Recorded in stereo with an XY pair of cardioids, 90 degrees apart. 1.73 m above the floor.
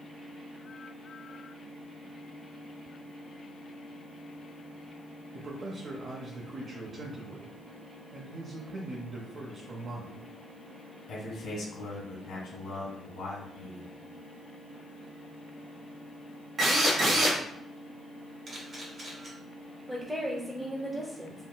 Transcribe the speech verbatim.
The professor eyes the creature attentively, and his opinion differs from mine. Every face glowed with natural love and wild beauty. Like fairies singing in the distance.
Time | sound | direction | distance
5.3 | a man speaking | 55° right | 0.7 m
11.1 | a man speaking | 65° left | 1.3 m
16.6 | a drill | 50° right | 1.5 m
18.5 | a camera shutter | 45° right | 1.6 m
19.9 | a woman speaking | 20° right | 0.8 m